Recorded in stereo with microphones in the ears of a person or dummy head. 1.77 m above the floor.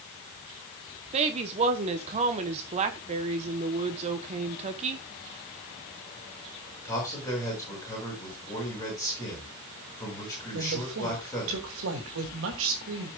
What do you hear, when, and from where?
1.1 s a woman speaking: 35° right (ahead or behind), 1.1 m
6.8 s a man speaking: 20° left (ahead or behind), 7 m
10.5 s a woman speaking: 75° right (ahead or behind), 2.5 m